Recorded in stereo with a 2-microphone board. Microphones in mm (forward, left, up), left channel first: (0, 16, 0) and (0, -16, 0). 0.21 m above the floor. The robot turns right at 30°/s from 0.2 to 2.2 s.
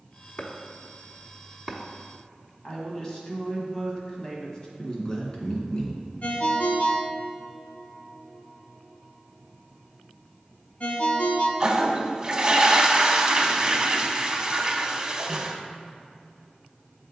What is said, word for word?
I will destroy both claimants. He was glad to meet me.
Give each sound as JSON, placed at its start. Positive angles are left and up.
{"t": 0.4, "sound": "chopping", "side_deg": 35, "distance_m": 1.1}
{"t": 2.6, "sound": "a woman speaking", "side_deg": 25, "distance_m": 1.6}
{"t": 4.8, "sound": "a man speaking", "side_deg": 20, "distance_m": 1.8}
{"t": 6.2, "sound": "a ringtone", "side_deg": 50, "distance_m": 0.8}
{"t": 11.6, "sound": "a toilet flushing", "side_deg": -25, "distance_m": 0.9}